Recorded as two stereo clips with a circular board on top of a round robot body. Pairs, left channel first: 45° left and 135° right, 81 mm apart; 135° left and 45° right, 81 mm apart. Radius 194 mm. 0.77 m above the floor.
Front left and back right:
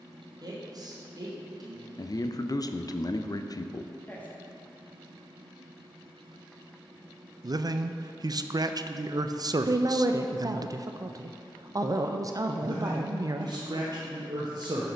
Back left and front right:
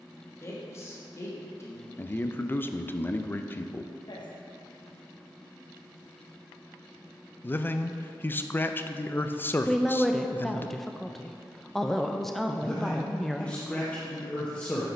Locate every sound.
0.4 s a woman speaking: 170° right, 1.7 m
2.0 s a man speaking: 75° left, 0.7 m
4.1 s a man speaking: 115° left, 1.9 m
7.4 s a man speaking: 165° right, 0.6 m
9.7 s a woman speaking: 140° right, 0.6 m
12.6 s a man speaking: 160° right, 1.5 m